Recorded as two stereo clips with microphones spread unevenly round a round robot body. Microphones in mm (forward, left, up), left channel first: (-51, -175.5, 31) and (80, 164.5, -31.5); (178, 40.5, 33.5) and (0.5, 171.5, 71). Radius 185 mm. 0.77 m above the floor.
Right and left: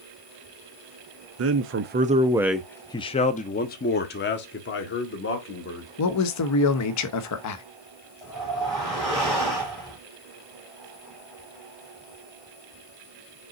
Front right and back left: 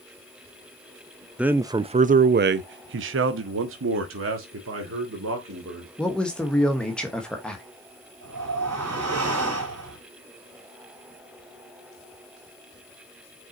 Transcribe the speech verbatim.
Then from further away, he shouted once more to ask if I heard the mockingbird. What was the real nature of her act?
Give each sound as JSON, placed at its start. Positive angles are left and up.
{"t": 1.4, "sound": "a man speaking", "azimuth_deg": 50, "distance_m": 0.8}
{"t": 6.0, "sound": "a man speaking", "azimuth_deg": -105, "distance_m": 1.1}
{"t": 8.2, "sound": "a whoosh", "azimuth_deg": 160, "distance_m": 3.5}